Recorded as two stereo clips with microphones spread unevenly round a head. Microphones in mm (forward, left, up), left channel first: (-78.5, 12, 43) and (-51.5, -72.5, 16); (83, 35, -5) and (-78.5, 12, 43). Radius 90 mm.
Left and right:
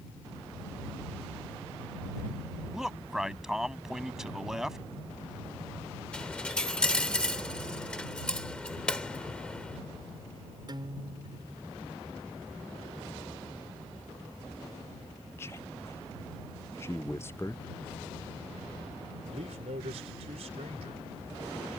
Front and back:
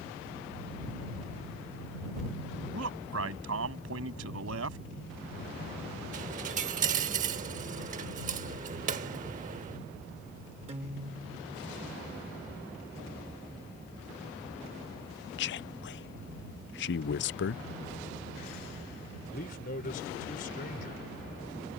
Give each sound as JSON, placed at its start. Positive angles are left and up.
{"t": 2.7, "sound": "a man speaking", "azimuth_deg": -160}
{"t": 6.1, "sound": "a dropped coin", "azimuth_deg": 170}
{"t": 10.7, "sound": "a guitar", "azimuth_deg": -120}
{"t": 15.4, "sound": "a man speaking", "azimuth_deg": 30}
{"t": 19.3, "sound": "a man speaking", "azimuth_deg": -40}